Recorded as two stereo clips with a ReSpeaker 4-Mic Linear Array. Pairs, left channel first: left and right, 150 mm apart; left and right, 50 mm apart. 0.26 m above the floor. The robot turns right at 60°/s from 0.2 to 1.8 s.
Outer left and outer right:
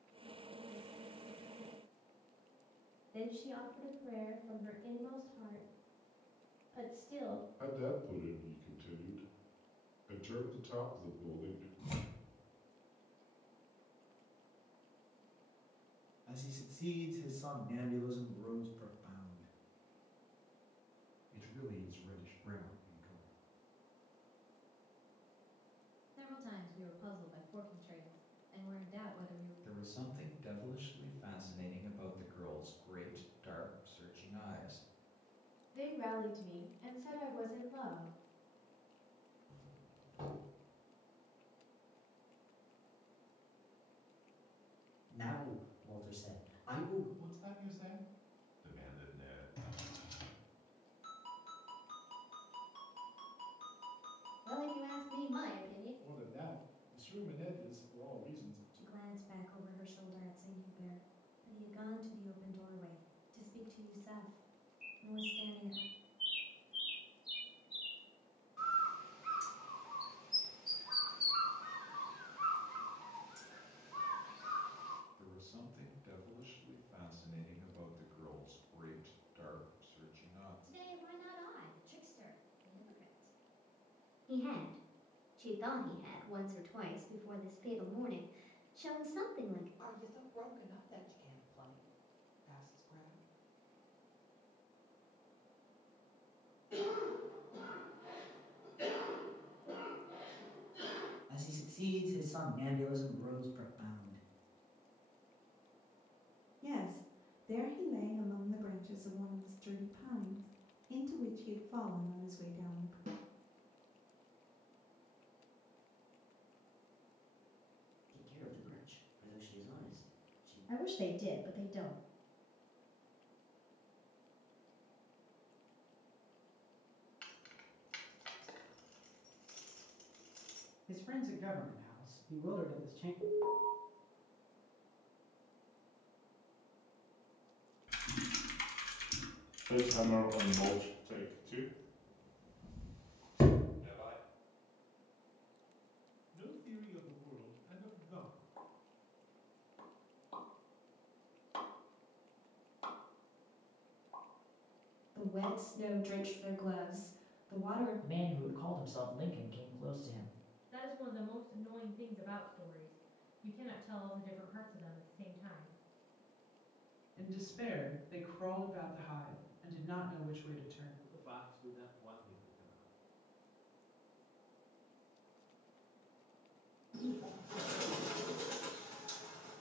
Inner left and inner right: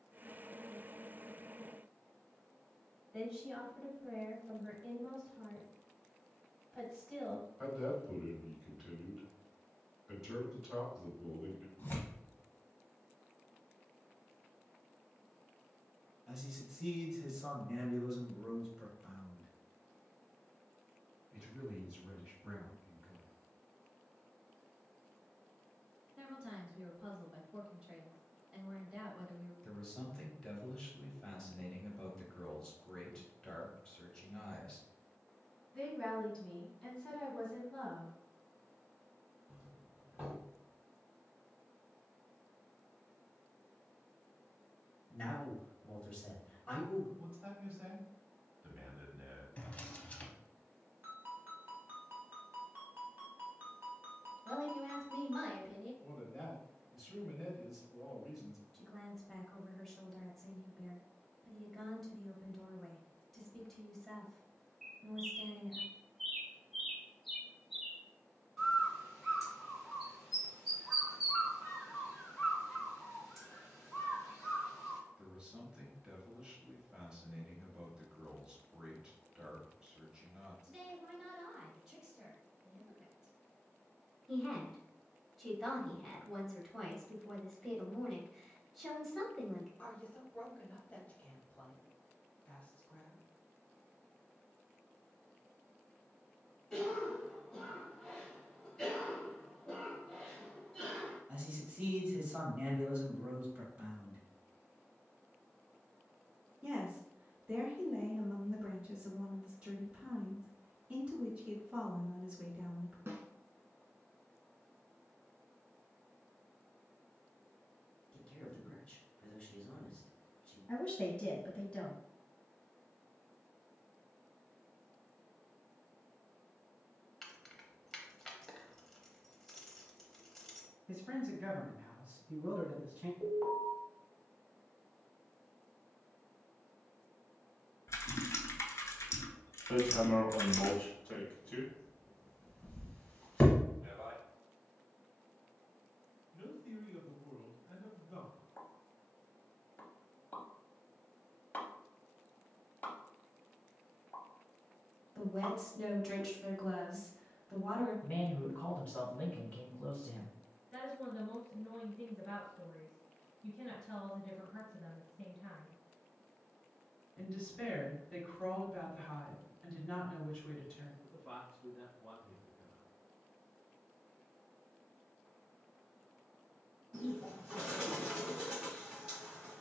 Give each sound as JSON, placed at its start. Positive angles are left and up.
{"t": 3.1, "sound": "a woman speaking", "side_deg": -10, "distance_m": 1.7}
{"t": 7.6, "sound": "a man speaking", "side_deg": -10, "distance_m": 1.6}
{"t": 11.8, "sound": "tearing paper", "side_deg": 40, "distance_m": 1.0}
{"t": 16.3, "sound": "a man speaking", "side_deg": -5, "distance_m": 1.0}
{"t": 21.3, "sound": "a man speaking", "side_deg": -15, "distance_m": 2.0}
{"t": 26.2, "sound": "a woman speaking", "side_deg": -20, "distance_m": 1.0}
{"t": 29.6, "sound": "a man speaking", "side_deg": 15, "distance_m": 1.1}
{"t": 35.7, "sound": "a woman speaking", "side_deg": 0, "distance_m": 2.0}
{"t": 39.5, "sound": "a doorbell", "side_deg": -25, "distance_m": 1.5}
{"t": 45.1, "sound": "a man speaking", "side_deg": 20, "distance_m": 1.5}
{"t": 47.2, "sound": "a man speaking", "side_deg": -35, "distance_m": 1.4}
{"t": 49.6, "sound": "a drawer", "side_deg": 30, "distance_m": 0.5}
{"t": 51.0, "sound": "a ringtone", "side_deg": -45, "distance_m": 1.1}
{"t": 54.5, "sound": "a woman speaking", "side_deg": -5, "distance_m": 1.4}
{"t": 56.0, "sound": "a man speaking", "side_deg": 0, "distance_m": 1.2}
{"t": 58.7, "sound": "a woman speaking", "side_deg": 5, "distance_m": 0.9}
{"t": 64.8, "sound": "a bird", "side_deg": -5, "distance_m": 0.7}
{"t": 68.6, "sound": "a bird", "side_deg": 0, "distance_m": 1.5}
{"t": 75.2, "sound": "a man speaking", "side_deg": -15, "distance_m": 1.1}
{"t": 80.6, "sound": "a woman speaking", "side_deg": -10, "distance_m": 1.3}
{"t": 84.3, "sound": "a woman speaking", "side_deg": 0, "distance_m": 1.0}
{"t": 89.8, "sound": "a woman speaking", "side_deg": 30, "distance_m": 1.1}
{"t": 96.7, "sound": "a cough", "side_deg": 15, "distance_m": 1.3}
{"t": 101.3, "sound": "a man speaking", "side_deg": -30, "distance_m": 1.1}
{"t": 106.6, "sound": "a woman speaking", "side_deg": -20, "distance_m": 1.2}
{"t": 113.1, "sound": "a snare drum", "side_deg": -55, "distance_m": 0.7}
{"t": 118.1, "sound": "a man speaking", "side_deg": 20, "distance_m": 1.1}
{"t": 120.7, "sound": "a woman speaking", "side_deg": 25, "distance_m": 1.4}
{"t": 127.2, "sound": "keys jangling", "side_deg": 10, "distance_m": 0.7}
{"t": 130.9, "sound": "a man speaking", "side_deg": -25, "distance_m": 1.9}
{"t": 133.2, "sound": "an alarm", "side_deg": 5, "distance_m": 1.1}
{"t": 137.9, "sound": "typing on a keyboard", "side_deg": 85, "distance_m": 0.5}
{"t": 139.7, "sound": "hammering", "side_deg": 25, "distance_m": 1.1}
{"t": 143.8, "sound": "a man speaking", "side_deg": -35, "distance_m": 1.1}
{"t": 146.3, "sound": "a man speaking", "side_deg": 5, "distance_m": 1.2}
{"t": 148.6, "sound": "a pop", "side_deg": 35, "distance_m": 0.7}
{"t": 155.2, "sound": "a woman speaking", "side_deg": 5, "distance_m": 1.2}
{"t": 158.0, "sound": "a man speaking", "side_deg": 25, "distance_m": 1.8}
{"t": 160.7, "sound": "a woman speaking", "side_deg": 10, "distance_m": 1.9}
{"t": 167.2, "sound": "a woman speaking", "side_deg": 0, "distance_m": 2.0}
{"t": 171.0, "sound": "a man speaking", "side_deg": -5, "distance_m": 1.3}
{"t": 176.9, "sound": "a bird", "side_deg": -10, "distance_m": 1.8}